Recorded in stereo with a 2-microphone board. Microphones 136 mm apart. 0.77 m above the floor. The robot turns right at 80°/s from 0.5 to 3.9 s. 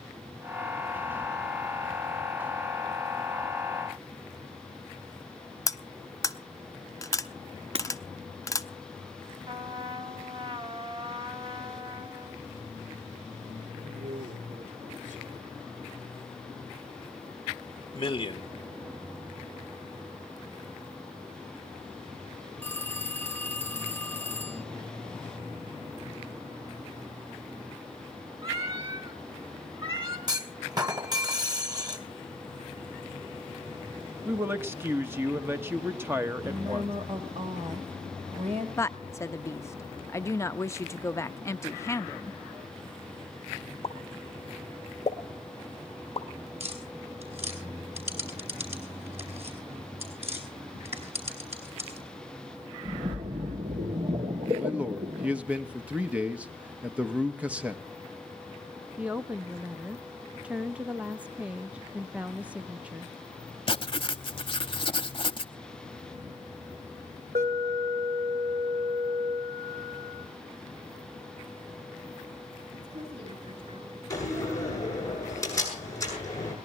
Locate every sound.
5.7 s cutlery clinking: 25° left (ahead or behind), 0.8 m
7.8 s breaking glass: 50° right (ahead or behind), 1.2 m
9.5 s a trumpet: 45° right (ahead or behind), 1.7 m
13.8 s a man speaking: 75° right (ahead or behind), 3 m
17.9 s a man speaking: 35° left (ahead or behind), 0.9 m
22.6 s a phone ringing: 15° left (ahead or behind), 1.7 m
28.4 s a cat meowing: 40° right (ahead or behind), 3 m
30.3 s a clunk: 30° right (ahead or behind), 1.9 m
34.2 s a woman speaking: 20° right (ahead or behind), 1.0 m
36.4 s a woman speaking: 65° right (ahead or behind), 2.5 m
38.8 s a woman speaking: 20° left (ahead or behind), 0.6 m
43.8 s a pop: 50° left (ahead or behind), 1.5 m
46.6 s tapping: 55° right (ahead or behind), 4.5 m
52.9 s a splash: 55° right (ahead or behind), 1.7 m
54.6 s a man speaking: 10° right (ahead or behind), 1.0 m
59.0 s a woman speaking: 10° right (ahead or behind), 0.7 m
63.7 s writing: 40° left (ahead or behind), 0.9 m
67.3 s an alarm: 90° right, 2 m
72.7 s a woman speaking: 45° right (ahead or behind), 10 m
74.1 s a door slam: 25° left (ahead or behind), 8.5 m